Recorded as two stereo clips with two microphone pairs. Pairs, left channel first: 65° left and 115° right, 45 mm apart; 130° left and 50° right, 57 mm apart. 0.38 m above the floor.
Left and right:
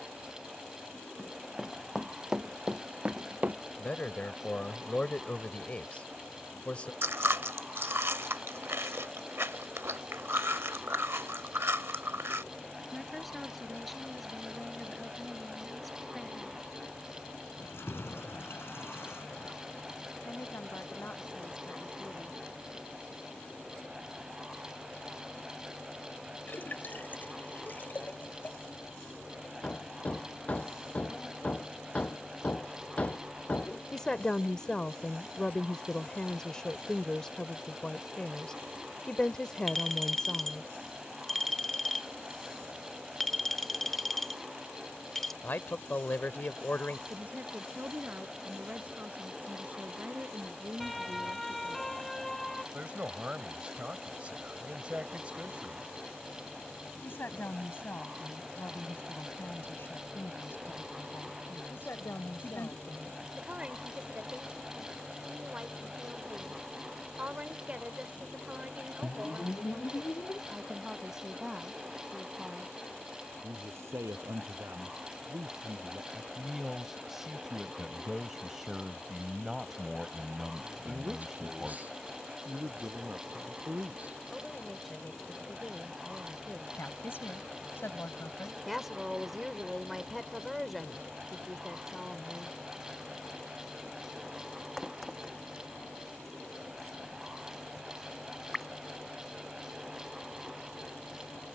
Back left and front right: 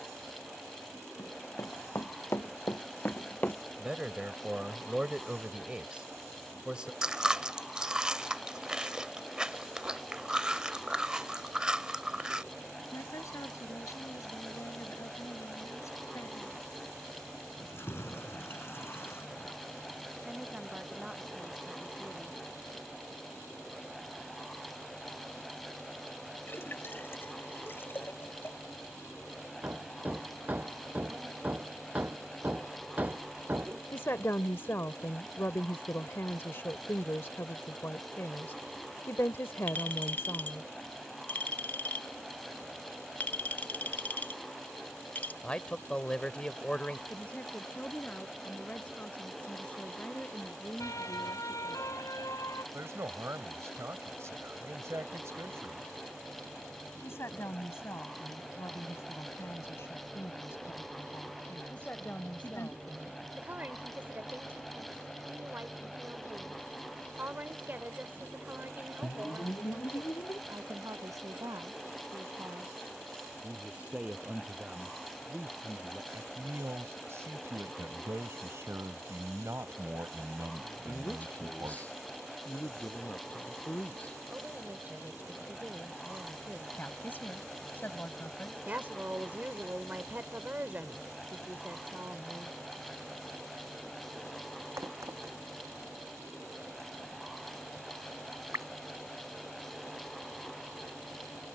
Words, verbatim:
Better, therefore, lord it over the apes, for so My personal solution would be one of open lines, perhaps. Semiconductor did not show certain freedom. He sat down himself, and rubbing his little hands with short fingers covered with white hairs, he bent his head on one side. I took the liberty of ordering... The detective held it out, and the red coffee seemed to show brighter in the gleam of the electric light. There's no harm in this coffee, sir. In fact, it's good for you. He sat down himself, and rubbing his little hands with short fingers covered with white hairs. He sat down himself, and... The coloring consisted of faint pink, creamy white, and pale blue, all running together just as the coloring in an opal runs together. I can hardly say that, he replied. Jesus saith unto them, We see that at meals see to it that those who serve be not more in number than those who are. You have given up to the police. Oh, well, Mister Richard, to do all I could. Now, this way, said Lord Rufford. Casserole was usually my pet aversion, Richard said solemnly.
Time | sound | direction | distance
1.2 | running footsteps | 160° left | ?
3.8 | a man speaking | 15° left | ?
7.0 | chewing | 125° right | ?
12.9 | a woman speaking | 155° left | ?
17.6 | keys jangling | 85° left | ?
20.2 | a woman speaking | 30° left | ?
26.5 | a splash | 95° left | ?
29.6 | hammering | 10° left | ?
33.9 | a woman speaking | 130° left | ?
39.7 | a clink | 145° left | ?
45.4 | a man speaking | 65° left | ?
47.1 | a woman speaking | 165° right | ?
50.8 | a siren | 155° left | ?
52.7 | a man speaking | 60° right | ?
57.0 | a woman speaking | 95° left | ?
61.7 | a woman speaking | 65° left | ?
63.4 | a woman speaking | 75° right | ?
69.0 | a whoosh | 95° left | ?
70.5 | a woman speaking | 35° right | ?
73.4 | a man speaking | 120° right | ?
76.1 | a man speaking | 35° right | ?
80.8 | a man speaking | 170° right | ?
84.3 | a woman speaking | 25° right | ?
86.8 | a woman speaking | 80° left | ?
88.7 | a woman speaking | 30° right | ?
94.8 | a crack | 20° right | ?